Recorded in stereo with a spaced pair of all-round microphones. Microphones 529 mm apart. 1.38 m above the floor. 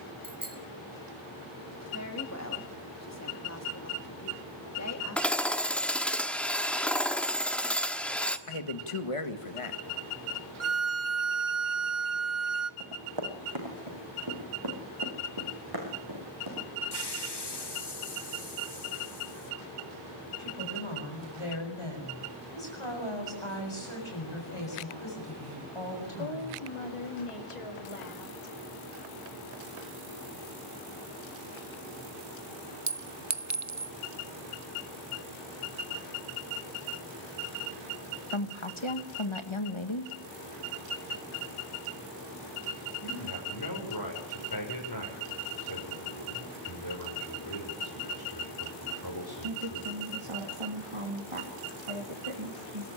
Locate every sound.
0.2 s a bicycle bell: 35° right (ahead or behind), 3 m
1.9 s a woman speaking: 30° left (ahead or behind), 2.5 m
5.2 s hammering: centre (ahead or behind), 1.2 m
8.5 s a man speaking: 75° left (ahead or behind), 1.9 m
10.6 s a violin: 65° right (ahead or behind), 0.8 m
12.8 s running footsteps: 60° right (ahead or behind), 6 m; by 16.7 s 40° right (ahead or behind), 7.5 m
16.9 s a hiss: 50° left (ahead or behind), 1.6 m
20.4 s a woman speaking: 60° left (ahead or behind), 8 m
26.2 s a woman speaking: 70° left (ahead or behind), 2.5 m
32.9 s a clink: 35° right (ahead or behind), 0.6 m
38.3 s a woman speaking: 60° left (ahead or behind), 1.7 m
43.0 s a man speaking: 40° left (ahead or behind), 6.5 m
49.4 s a woman speaking: 70° right (ahead or behind), 3 m